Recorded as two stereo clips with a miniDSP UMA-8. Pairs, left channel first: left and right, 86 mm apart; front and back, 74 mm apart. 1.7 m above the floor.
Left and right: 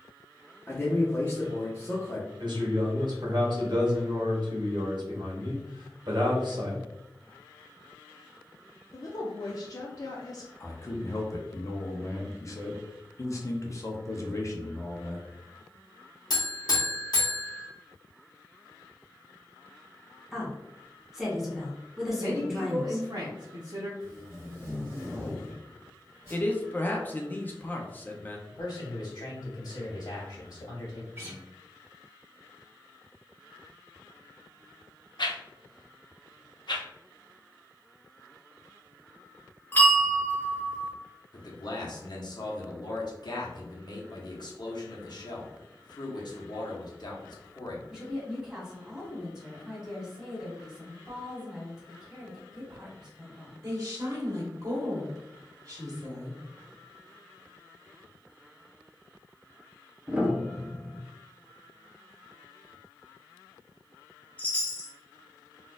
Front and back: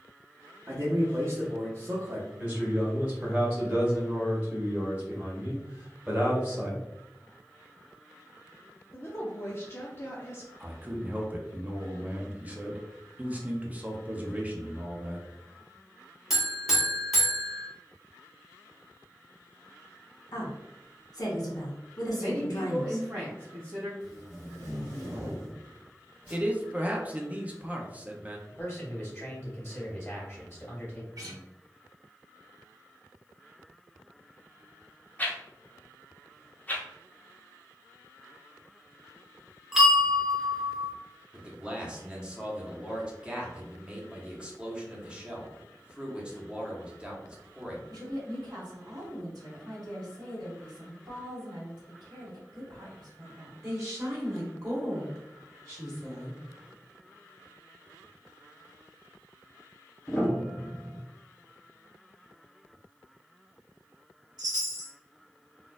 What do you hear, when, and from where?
0.7 s a man speaking: 150° left, 0.9 m
2.4 s a man speaking: 115° right, 1.4 m
8.9 s a woman speaking: 50° left, 0.5 m
10.6 s a man speaking: 120° left, 0.6 m
16.3 s a buzzer: 90° left, 1.2 m
20.3 s a woman speaking: 5° right, 1.4 m
22.2 s a man speaking: 125° right, 0.7 m
24.0 s tape being pulled: 120° right, 1.7 m
26.3 s a man speaking: 135° left, 0.5 m
28.5 s a man speaking: 65° left, 1.8 m
31.2 s a guitar: 150° right, 1.0 m
35.2 s a whoosh: 65° left, 0.6 m
39.7 s a bell: 105° left, 0.9 m
41.3 s a man speaking: 105° left, 0.9 m
47.9 s a woman speaking: 175° right, 1.9 m
53.6 s a woman speaking: 130° right, 1.6 m
60.1 s a piano: 45° right, 0.6 m
64.4 s a chime: 165° left, 0.9 m